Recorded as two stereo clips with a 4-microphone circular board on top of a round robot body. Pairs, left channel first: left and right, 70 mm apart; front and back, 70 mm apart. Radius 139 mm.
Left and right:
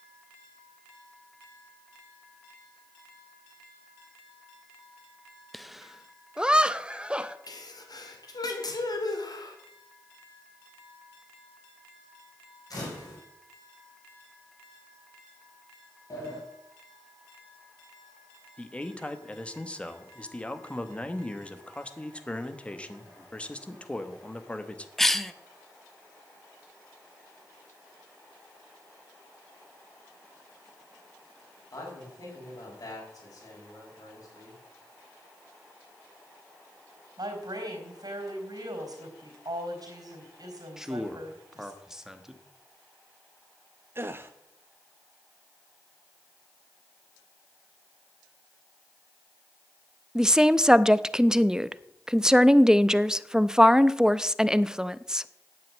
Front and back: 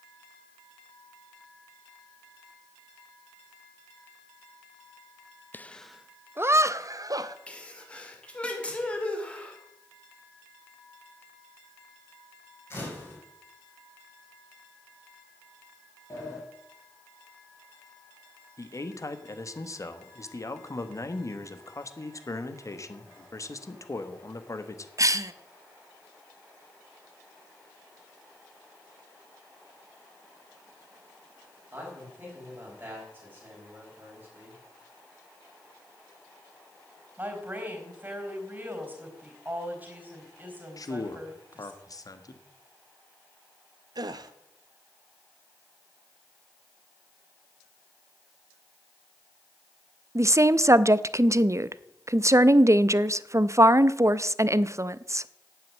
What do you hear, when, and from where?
5.5 s laughter: straight ahead, 0.5 m; by 7.4 s 165° right, 0.9 m
7.5 s a sneeze: 75° left, 3 m
12.7 s a camera shutter: 55° left, 7.5 m
16.1 s a sliding door: 50° left, 4.5 m
18.6 s a man speaking: 20° left, 1.3 m
25.0 s a cough: 175° left, 0.8 m
31.7 s a man speaking: 120° left, 6 m
37.2 s a woman speaking: 115° right, 4 m
40.8 s a man speaking: 10° right, 1.3 m
44.0 s a gasp: 150° right, 0.8 m
50.1 s a woman speaking: 170° right, 0.6 m